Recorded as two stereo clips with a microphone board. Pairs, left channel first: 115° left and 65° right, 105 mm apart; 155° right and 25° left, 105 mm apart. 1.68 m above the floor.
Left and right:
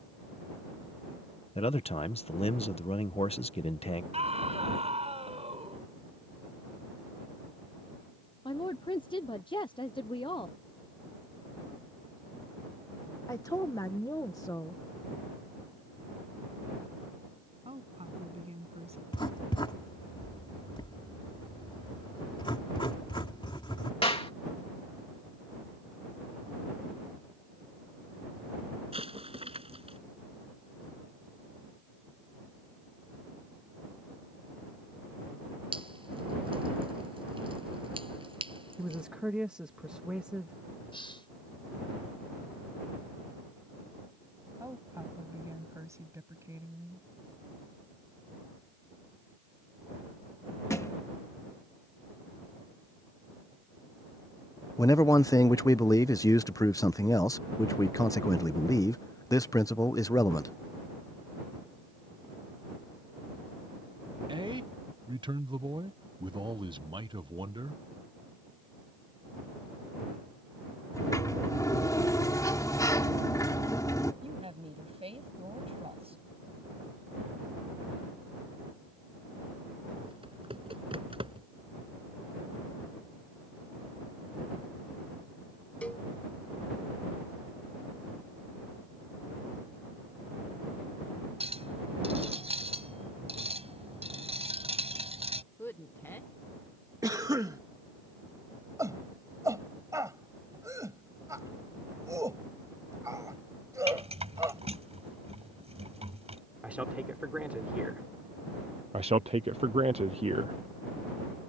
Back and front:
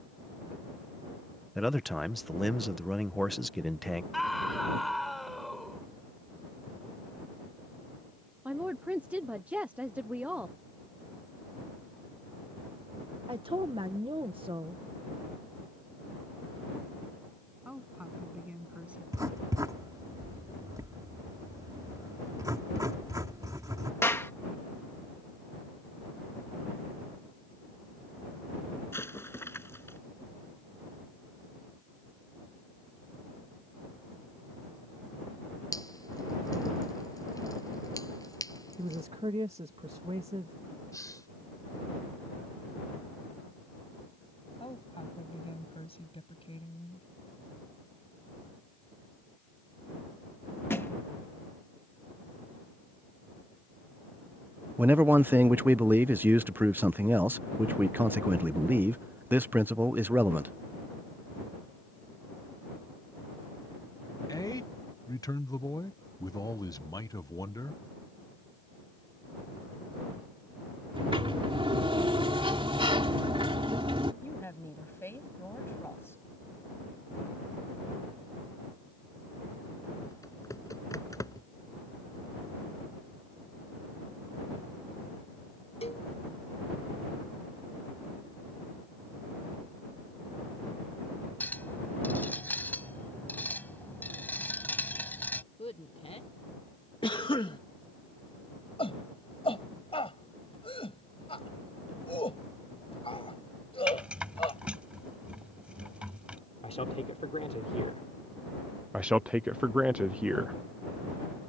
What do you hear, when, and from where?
1.6 s a man speaking: 115° left
4.1 s a scream: 70° right
8.4 s a woman speaking: 95° left
13.3 s a woman speaking: 55° left
17.6 s a woman speaking: 55° right
19.1 s writing: 75° left
24.0 s a clap: 135° left
28.9 s an explosion: 90° right
35.7 s dripping: 100° right
38.8 s a woman speaking: 10° left
40.9 s a hiss: 145° left
44.6 s a woman speaking: 130° right
50.7 s a thud: 150° left
54.8 s a man speaking: 80° left
64.3 s a man speaking: 105° right
70.9 s a sliding door: 55° left
74.2 s a woman speaking: 90° right
80.0 s typing on a keyboard: 100° right
85.8 s a cowbell: 170° right
91.4 s a clink: 85° right
95.6 s a woman speaking: straight behind
97.0 s a cough: 120° right
98.8 s a shout: 130° right
103.9 s a rattle: 60° right
106.6 s a man speaking: 145° right
108.9 s a man speaking: 55° right